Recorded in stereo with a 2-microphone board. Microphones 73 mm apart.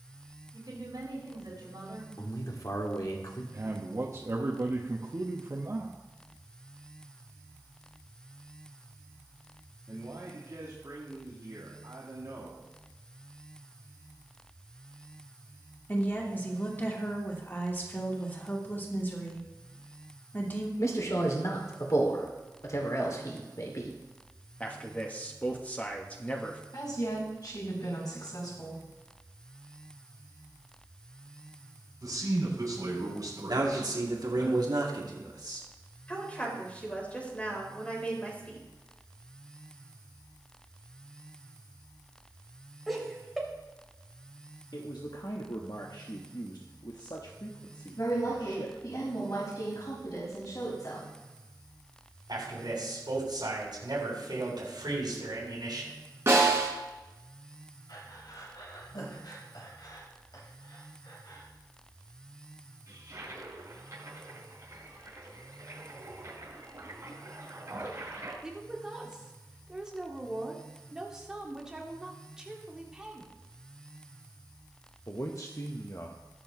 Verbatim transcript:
You can do many things at your mother. Only the faraway clear. And what's everybody concluded from that? And why did Jez bring me here? I don't know. And yet, as he looked at her with eyes filled with hopeless misery, a deep... Mister Shaw is not a bore, whatever else he may be. After this, both sides never... As yet, she had been unsuccessful. The scene of this labor was threatened. Now I could see that the ring was not continuous. How attractive she was just now when I made my speech. It was the kind of remark she had used with such frequency. Very lucky, the animal might gain confidence and show itself. After this, both sides never failed to freeze their ammunition. Leave it with us. There is no reward, no sum which I will not cheerfully pay. Avoid steaming up.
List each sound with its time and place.
0.5 s a woman speaking: 80° right, 4 m
2.2 s a man speaking: 55° left (ahead or behind), 2.0 m
3.5 s a man speaking: 45° right (ahead or behind), 1.2 m
9.9 s a man speaking: 50° right (ahead or behind), 2 m
15.9 s a woman speaking: 25° left (ahead or behind), 2.5 m
20.8 s a man speaking: 45° left (ahead or behind), 2 m
24.6 s a man speaking: 20° left (ahead or behind), 1.2 m
26.7 s a woman speaking: 60° left (ahead or behind), 4.5 m
32.0 s a man speaking: 55° right (ahead or behind), 6.5 m
33.5 s a man speaking: 70° right (ahead or behind), 2.5 m
36.1 s a woman speaking: 20° left (ahead or behind), 3.5 m
42.9 s laughter: centre (ahead or behind), 3.5 m
44.7 s a man speaking: 65° left (ahead or behind), 1.1 m
48.0 s a woman speaking: 55° left (ahead or behind), 5 m
52.3 s a man speaking: 70° right (ahead or behind), 6 m
56.3 s a snare drum: 40° right (ahead or behind), 5.5 m
57.9 s breathing: 70° left (ahead or behind), 4 m
62.9 s a toilet flushing: 40° right (ahead or behind), 6 m
68.4 s a woman speaking: 10° right (ahead or behind), 1.9 m
75.1 s a man speaking: 45° left (ahead or behind), 0.9 m